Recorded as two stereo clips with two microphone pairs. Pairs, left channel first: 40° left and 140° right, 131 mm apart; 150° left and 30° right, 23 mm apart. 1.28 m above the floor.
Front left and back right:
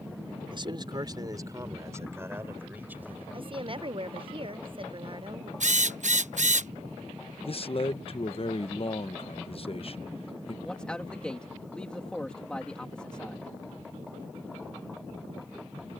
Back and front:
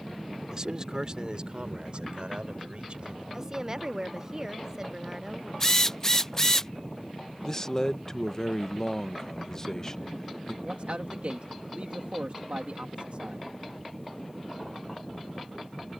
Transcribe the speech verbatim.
As soon as Carson and his comrades had got out of the region. I see him everywhere but here, said Bernardo. This led to a very long conversation. Once out of the gate, leave the forest by the opposite side.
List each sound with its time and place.
0.5 s a man speaking: 85° right; by 3.2 s 60° right
3.3 s a woman speaking: 90° right
5.6 s a drill: 145° right
7.5 s a man speaking: 85° left
10.6 s a man speaking: 40° right